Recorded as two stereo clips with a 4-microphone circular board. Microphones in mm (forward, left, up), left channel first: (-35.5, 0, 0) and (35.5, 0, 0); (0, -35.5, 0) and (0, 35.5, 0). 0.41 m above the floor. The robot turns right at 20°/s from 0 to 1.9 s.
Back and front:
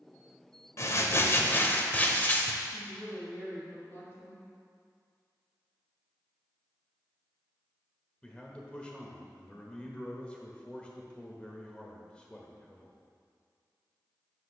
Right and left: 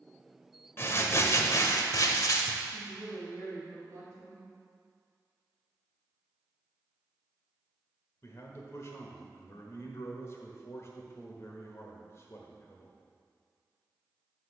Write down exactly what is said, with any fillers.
It's really weird for Plato. We had to push on, and the remainder of us were forced to pull very hard, sweating heavily.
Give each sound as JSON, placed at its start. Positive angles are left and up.
{"t": 0.8, "sound": "crumpling", "azimuth_deg": -140, "distance_m": 0.7}
{"t": 2.7, "sound": "a woman speaking", "azimuth_deg": 130, "distance_m": 2.5}
{"t": 8.2, "sound": "a man speaking", "azimuth_deg": -110, "distance_m": 1.1}